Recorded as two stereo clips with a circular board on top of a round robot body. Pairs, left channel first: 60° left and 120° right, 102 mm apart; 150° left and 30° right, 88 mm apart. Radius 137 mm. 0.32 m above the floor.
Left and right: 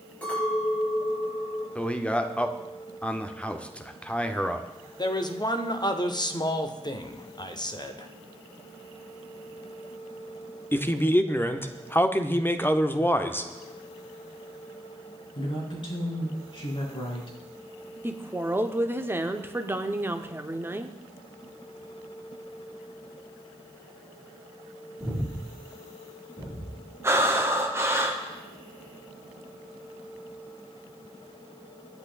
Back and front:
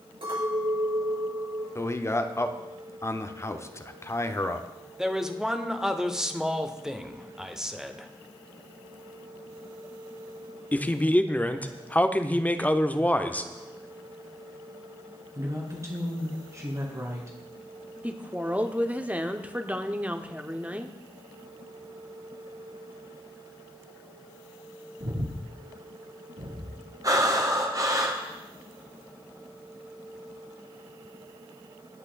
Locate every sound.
0.2 s a clink: 15° right, 6 m
1.8 s a man speaking: 130° left, 1.2 m
5.0 s a man speaking: 50° left, 1.4 m
10.7 s a man speaking: 100° left, 1.1 m
15.3 s a woman speaking: 25° left, 5 m
18.0 s a woman speaking: 80° right, 1.3 m
25.0 s breathing: 35° right, 7.5 m
27.0 s breathing: 65° right, 2.0 m